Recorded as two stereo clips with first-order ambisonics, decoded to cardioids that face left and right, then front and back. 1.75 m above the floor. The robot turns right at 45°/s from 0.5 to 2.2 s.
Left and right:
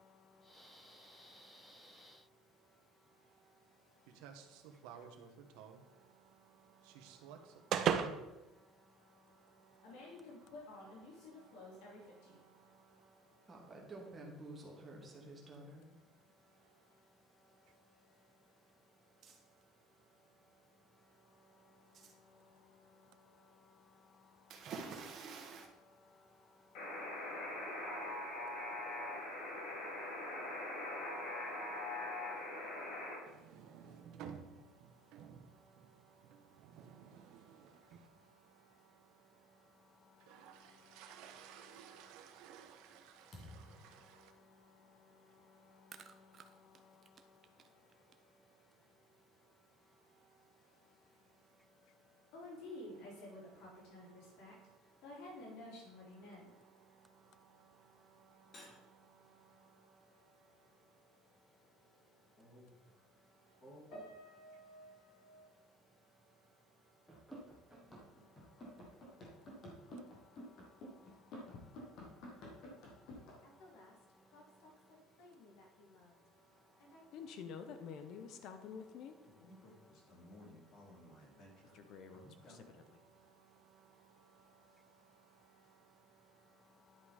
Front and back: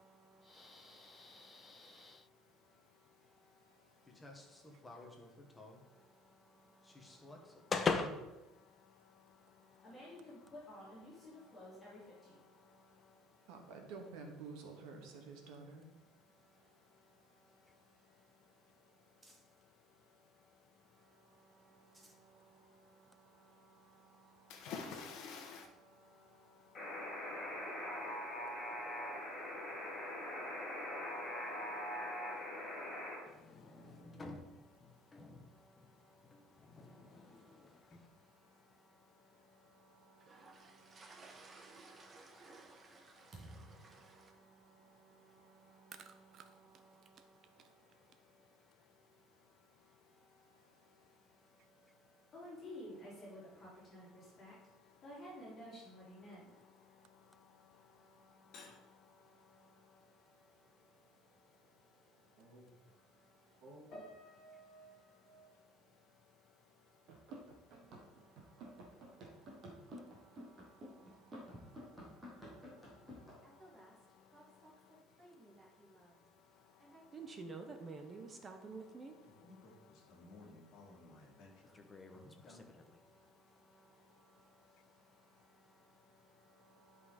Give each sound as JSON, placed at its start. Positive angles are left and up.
{"t": 4.1, "sound": "a man speaking", "azimuth_deg": -80, "distance_m": 1.4}
{"t": 7.7, "sound": "a door slam", "azimuth_deg": -60, "distance_m": 0.6}
{"t": 9.8, "sound": "a woman speaking", "azimuth_deg": 80, "distance_m": 2.5}
{"t": 13.5, "sound": "a woman speaking", "azimuth_deg": -165, "distance_m": 1.8}
{"t": 19.2, "sound": "crumpling", "azimuth_deg": -110, "distance_m": 1.2}
{"t": 24.5, "sound": "a splash", "azimuth_deg": -35, "distance_m": 1.3}
{"t": 26.8, "sound": "a buzzer", "azimuth_deg": 70, "distance_m": 5.0}
{"t": 33.3, "sound": "a sliding door", "azimuth_deg": -70, "distance_m": 0.9}
{"t": 40.2, "sound": "a toilet flushing", "azimuth_deg": -110, "distance_m": 0.9}
{"t": 43.3, "sound": "a thud", "azimuth_deg": 135, "distance_m": 2.0}
{"t": 45.9, "sound": "chewing", "azimuth_deg": -140, "distance_m": 0.6}
{"t": 52.3, "sound": "a woman speaking", "azimuth_deg": 65, "distance_m": 4.0}
{"t": 58.5, "sound": "cutlery clinking", "azimuth_deg": 35, "distance_m": 2.5}
{"t": 62.4, "sound": "a man speaking", "azimuth_deg": 150, "distance_m": 2.5}
{"t": 63.9, "sound": "a piano", "azimuth_deg": 60, "distance_m": 3.5}
{"t": 67.1, "sound": "running footsteps", "azimuth_deg": 180, "distance_m": 3.0}
{"t": 73.4, "sound": "a woman speaking", "azimuth_deg": 110, "distance_m": 2.5}
{"t": 77.1, "sound": "a woman speaking", "azimuth_deg": 115, "distance_m": 0.7}
{"t": 79.2, "sound": "a man speaking", "azimuth_deg": 45, "distance_m": 2.5}
{"t": 81.6, "sound": "a man speaking", "azimuth_deg": 75, "distance_m": 0.9}